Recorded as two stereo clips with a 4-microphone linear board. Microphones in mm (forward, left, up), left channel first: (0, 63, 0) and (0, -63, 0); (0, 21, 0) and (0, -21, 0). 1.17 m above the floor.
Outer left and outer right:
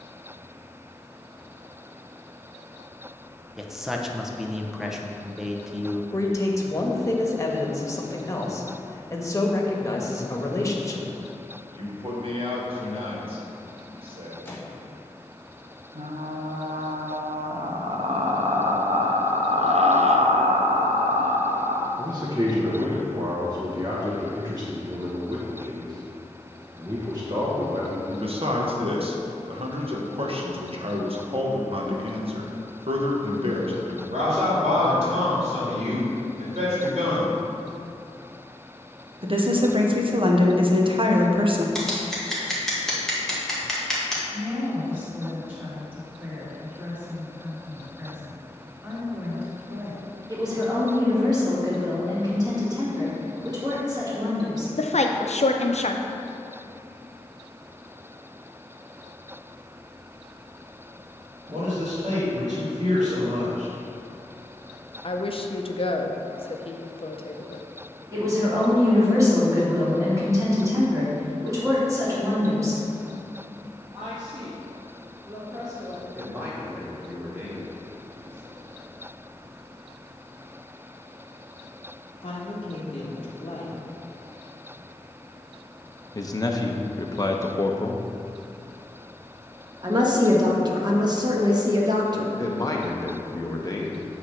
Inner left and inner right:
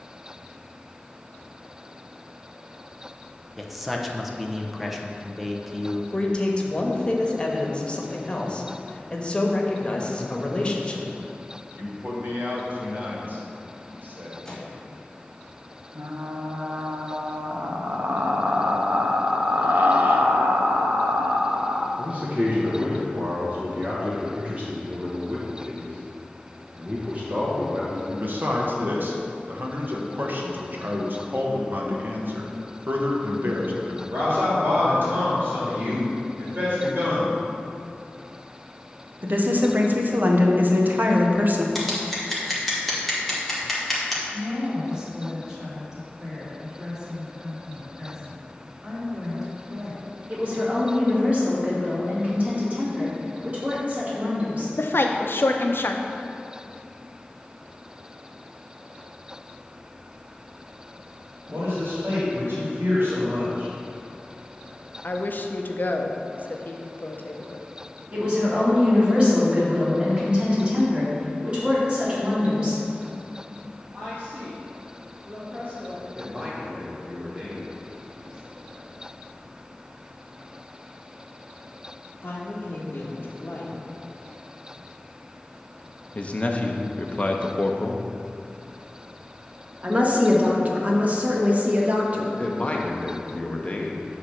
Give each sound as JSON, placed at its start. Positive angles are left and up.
{"t": 3.6, "sound": "a man speaking", "side_deg": -5, "distance_m": 0.8}
{"t": 6.1, "sound": "a man speaking", "side_deg": 25, "distance_m": 1.1}
{"t": 11.7, "sound": "a man speaking", "side_deg": -50, "distance_m": 1.6}
{"t": 14.4, "sound": "a microwave", "side_deg": 15, "distance_m": 1.4}
{"t": 15.9, "sound": "frying", "side_deg": -60, "distance_m": 0.7}
{"t": 22.0, "sound": "a man speaking", "side_deg": -35, "distance_m": 1.1}
{"t": 28.1, "sound": "a man speaking", "side_deg": -55, "distance_m": 1.1}
{"t": 34.1, "sound": "a man speaking", "side_deg": -60, "distance_m": 2.5}
{"t": 39.2, "sound": "a woman speaking", "side_deg": -45, "distance_m": 0.9}
{"t": 41.8, "sound": "scissors", "side_deg": 5, "distance_m": 1.7}
{"t": 44.3, "sound": "a woman speaking", "side_deg": -15, "distance_m": 3.0}
{"t": 50.3, "sound": "a woman speaking", "side_deg": -35, "distance_m": 2.0}
{"t": 54.8, "sound": "a woman speaking", "side_deg": 70, "distance_m": 0.7}
{"t": 61.5, "sound": "a man speaking", "side_deg": -85, "distance_m": 2.0}
{"t": 65.0, "sound": "a woman speaking", "side_deg": 50, "distance_m": 0.6}
{"t": 68.1, "sound": "a woman speaking", "side_deg": -25, "distance_m": 2.5}
{"t": 73.9, "sound": "a woman speaking", "side_deg": -35, "distance_m": 2.0}
{"t": 76.1, "sound": "a man speaking", "side_deg": -20, "distance_m": 2.0}
{"t": 82.2, "sound": "a woman speaking", "side_deg": 50, "distance_m": 1.3}
{"t": 86.2, "sound": "a man speaking", "side_deg": 30, "distance_m": 0.5}
{"t": 89.8, "sound": "a woman speaking", "side_deg": -35, "distance_m": 1.2}
{"t": 92.4, "sound": "a man speaking", "side_deg": 30, "distance_m": 0.7}